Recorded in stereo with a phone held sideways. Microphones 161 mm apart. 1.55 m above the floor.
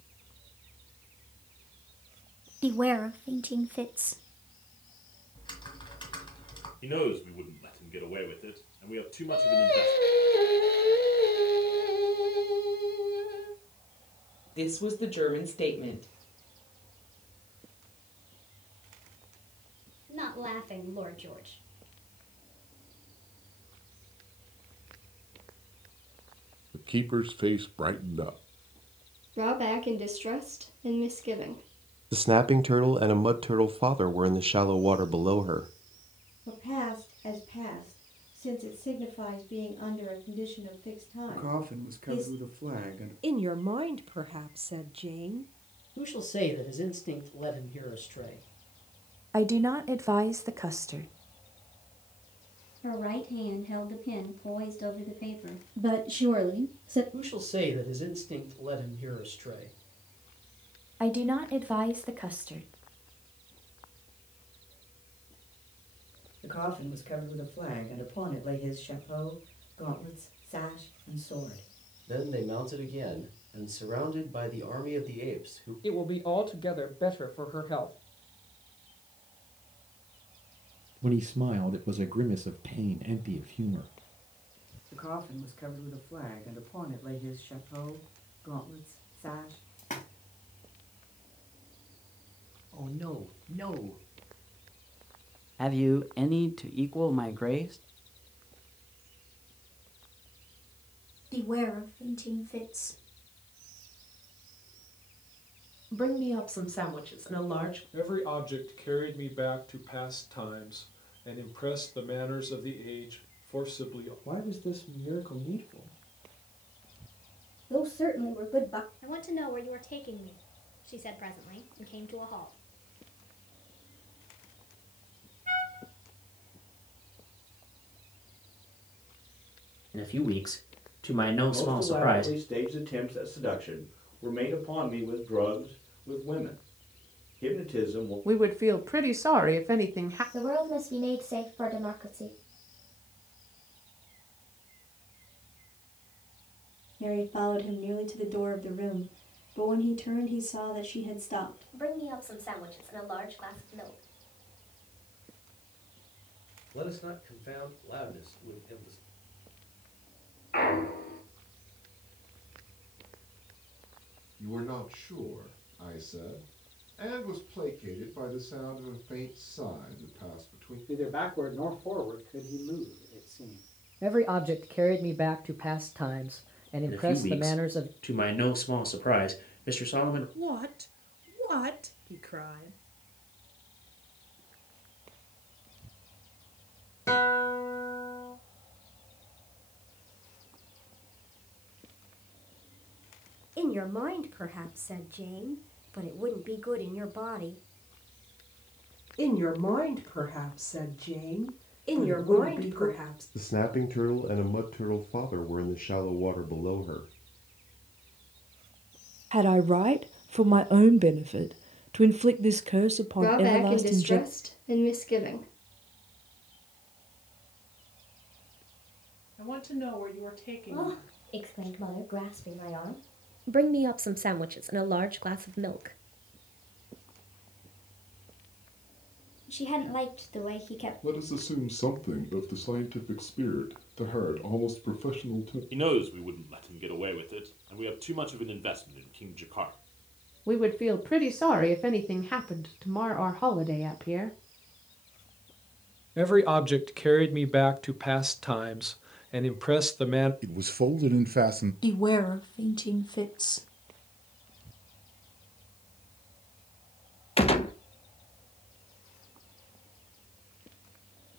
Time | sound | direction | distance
2.6 | a woman speaking | 10° right (ahead or behind) | 0.8 m
5.3 | typing on a keyboard | 30° left (ahead or behind) | 1.6 m
6.8 | a man speaking | 80° left | 1.7 m
9.3 | singing | 85° left | 1.0 m
14.6 | a woman speaking | 40° left (ahead or behind) | 2 m
20.1 | a woman speaking | 45° right (ahead or behind) | 2 m
26.7 | a man speaking | 30° right (ahead or behind) | 0.6 m
29.4 | a woman speaking | 45° right (ahead or behind) | 1.4 m
32.1 | a man speaking | 35° right (ahead or behind) | 0.6 m
36.5 | a woman speaking | 50° left (ahead or behind) | 2.5 m
41.3 | a woman speaking | 60° right (ahead or behind) | 1.2 m
43.2 | a woman speaking | 35° right (ahead or behind) | 0.6 m
46.0 | a man speaking | 50° left (ahead or behind) | 1.6 m
49.3 | a woman speaking | 20° right (ahead or behind) | 0.7 m
52.8 | a woman speaking | 70° left (ahead or behind) | 3 m
55.8 | a woman speaking | 30° right (ahead or behind) | 1.1 m
57.1 | a man speaking | 40° right (ahead or behind) | 2.5 m
61.0 | a woman speaking | 10° right (ahead or behind) | 1.3 m
66.4 | a woman speaking | 50° left (ahead or behind) | 2.5 m
72.1 | a man speaking | 50° right (ahead or behind) | 2 m
75.8 | a woman speaking | 30° left (ahead or behind) | 1.2 m
81.0 | a man speaking | 50° right (ahead or behind) | 0.7 m
84.9 | a woman speaking | 10° left (ahead or behind) | 2.5 m
89.8 | a splash | 50° left (ahead or behind) | 2 m
92.7 | a man speaking | 5° right (ahead or behind) | 1.2 m
95.6 | a man speaking | centre (ahead or behind) | 0.7 m
101.3 | a woman speaking | 20° left (ahead or behind) | 2.5 m
105.9 | a woman speaking | 5° left (ahead or behind) | 3 m
107.9 | a man speaking | 25° left (ahead or behind) | 2 m
114.2 | a man speaking | 40° left (ahead or behind) | 1.9 m
117.7 | a woman speaking | 20° left (ahead or behind) | 3 m
119.0 | a woman speaking | 55° left (ahead or behind) | 1.5 m
125.5 | a trumpet | 50° right (ahead or behind) | 1.2 m
129.9 | a man speaking | 25° left (ahead or behind) | 1.8 m
131.5 | a man speaking | 5° left (ahead or behind) | 2.5 m
138.2 | a woman speaking | 20° right (ahead or behind) | 1.0 m
140.3 | a woman speaking | 20° right (ahead or behind) | 1.7 m
147.0 | a woman speaking | 50° left (ahead or behind) | 3 m
151.7 | a woman speaking | 10° left (ahead or behind) | 4 m
156.7 | a man speaking | 80° left | 2.5 m
160.5 | a clunk | 80° left | 1.2 m
164.4 | a man speaking | centre (ahead or behind) | 3 m
170.9 | a man speaking | 10° left (ahead or behind) | 3.5 m
174.0 | a man speaking | 10° right (ahead or behind) | 0.6 m
176.9 | a man speaking | 70° left (ahead or behind) | 1.4 m
180.3 | a woman speaking | 85° right | 0.9 m
187.1 | a guitar | 15° left (ahead or behind) | 1.5 m
193.6 | a woman speaking | 15° right (ahead or behind) | 1.0 m
199.2 | a woman speaking | 20° left (ahead or behind) | 2.5 m
201.9 | a woman speaking | centre (ahead or behind) | 3.5 m
203.3 | a man speaking | 60° left (ahead or behind) | 0.7 m
209.3 | a woman speaking | 45° right (ahead or behind) | 0.5 m
213.2 | a woman speaking | 65° left (ahead or behind) | 1.5 m
219.4 | a woman speaking | 70° left (ahead or behind) | 2.5 m
220.7 | a woman speaking | 40° left (ahead or behind) | 2 m
223.5 | a woman speaking | 65° right (ahead or behind) | 0.5 m
229.5 | a woman speaking | 45° left (ahead or behind) | 1.5 m
231.0 | a man speaking | 45° left (ahead or behind) | 1.7 m
235.7 | a man speaking | 40° right (ahead or behind) | 1.1 m
240.5 | a woman speaking | 5° left (ahead or behind) | 0.8 m
246.2 | a man speaking | 5° right (ahead or behind) | 0.7 m
250.4 | a man speaking | 75° right (ahead or behind) | 0.5 m
251.8 | a woman speaking | 25° left (ahead or behind) | 0.8 m
257.4 | a gunshot | 40° left (ahead or behind) | 0.7 m